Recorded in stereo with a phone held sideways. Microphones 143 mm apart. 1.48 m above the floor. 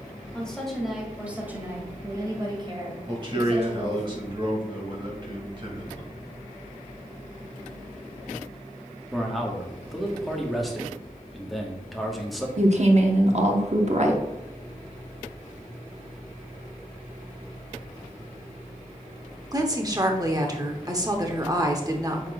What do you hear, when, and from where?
0.3 s a woman speaking: 5° left (ahead or behind), 2.5 m; by 4.1 s 55° right (ahead or behind), 2.5 m
3.1 s a man speaking: 35° right (ahead or behind), 2 m
9.1 s a man speaking: centre (ahead or behind), 1.3 m
12.6 s a woman speaking: 55° right (ahead or behind), 1.1 m
19.5 s a woman speaking: 25° right (ahead or behind), 0.8 m